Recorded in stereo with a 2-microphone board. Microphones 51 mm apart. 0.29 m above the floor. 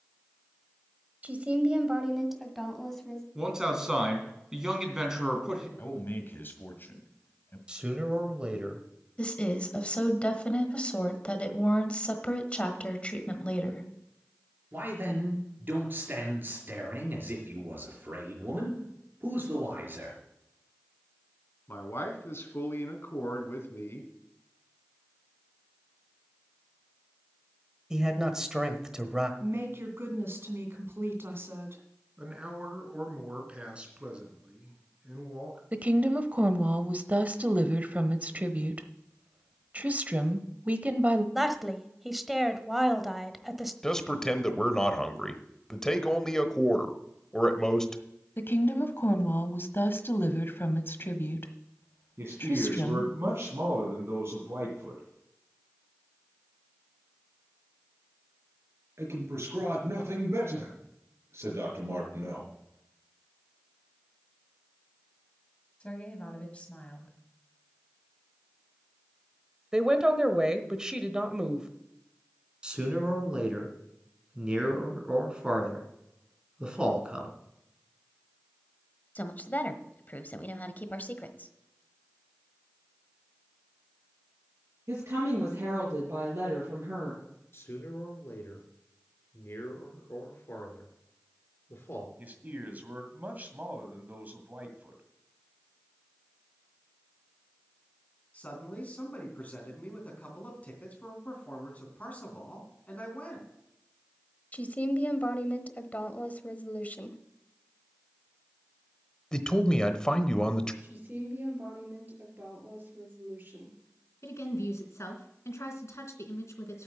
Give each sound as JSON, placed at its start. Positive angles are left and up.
{"t": 1.2, "sound": "a woman speaking", "side_deg": -35, "distance_m": 1.6}
{"t": 3.4, "sound": "a man speaking", "side_deg": -10, "distance_m": 3.0}
{"t": 5.8, "sound": "a man speaking", "side_deg": 45, "distance_m": 2.0}
{"t": 7.7, "sound": "a man speaking", "side_deg": -20, "distance_m": 1.3}
{"t": 9.2, "sound": "a woman speaking", "side_deg": 25, "distance_m": 1.7}
{"t": 14.7, "sound": "a man speaking", "side_deg": -40, "distance_m": 4.5}
{"t": 21.7, "sound": "a man speaking", "side_deg": 55, "distance_m": 2.5}
{"t": 27.9, "sound": "a man speaking", "side_deg": -10, "distance_m": 1.4}
{"t": 29.4, "sound": "a woman speaking", "side_deg": -50, "distance_m": 2.5}
{"t": 32.2, "sound": "a man speaking", "side_deg": -25, "distance_m": 2.5}
{"t": 35.7, "sound": "a woman speaking", "side_deg": -30, "distance_m": 1.0}
{"t": 41.4, "sound": "a woman speaking", "side_deg": 0, "distance_m": 1.1}
{"t": 43.8, "sound": "a man speaking", "side_deg": 10, "distance_m": 1.1}
{"t": 48.4, "sound": "a woman speaking", "side_deg": 50, "distance_m": 1.3}
{"t": 52.2, "sound": "a man speaking", "side_deg": -55, "distance_m": 2.5}
{"t": 59.0, "sound": "a man speaking", "side_deg": -60, "distance_m": 4.5}
{"t": 65.8, "sound": "a woman speaking", "side_deg": 25, "distance_m": 2.0}
{"t": 69.7, "sound": "a woman speaking", "side_deg": -15, "distance_m": 1.1}
{"t": 72.6, "sound": "a man speaking", "side_deg": -20, "distance_m": 3.0}
{"t": 79.2, "sound": "a woman speaking", "side_deg": 35, "distance_m": 1.2}
{"t": 84.9, "sound": "a woman speaking", "side_deg": -65, "distance_m": 4.5}
{"t": 87.5, "sound": "a man speaking", "side_deg": 55, "distance_m": 3.5}
{"t": 92.2, "sound": "a man speaking", "side_deg": -35, "distance_m": 2.0}
{"t": 98.3, "sound": "a man speaking", "side_deg": 30, "distance_m": 3.5}
{"t": 104.5, "sound": "a woman speaking", "side_deg": 35, "distance_m": 1.0}
{"t": 109.3, "sound": "a man speaking", "side_deg": 15, "distance_m": 0.9}
{"t": 110.8, "sound": "a woman speaking", "side_deg": -40, "distance_m": 6.0}
{"t": 114.2, "sound": "a woman speaking", "side_deg": 70, "distance_m": 2.5}